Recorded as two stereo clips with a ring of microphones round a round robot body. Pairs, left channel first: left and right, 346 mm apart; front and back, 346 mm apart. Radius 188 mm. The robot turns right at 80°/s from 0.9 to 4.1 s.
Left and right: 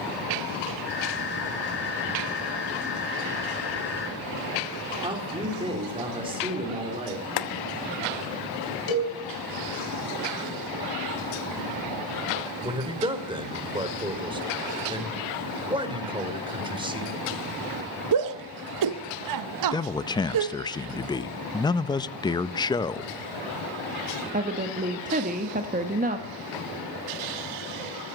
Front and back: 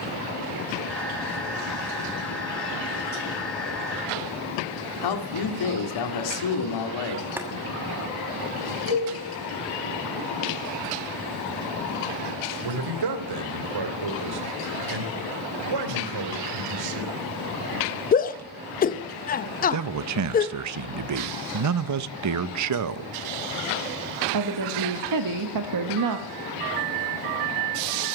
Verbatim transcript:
How few things thou hast seen in all life. What have you done then? Cried Porthos. And why do you call it you see? Devil a chance there seemed to be. None of us dared show. Evidently Teddy had heard enough.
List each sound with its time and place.
5.0 s a man speaking: 15° right, 2.5 m
7.4 s boiling: 95° left, 1.2 m
8.9 s a cowbell: 55° left, 4.5 m
12.6 s a man speaking: 165° right, 2.5 m
18.1 s a shout: 65° right, 0.6 m
19.7 s a man speaking: 165° left, 0.6 m
24.3 s a woman speaking: 155° right, 1.2 m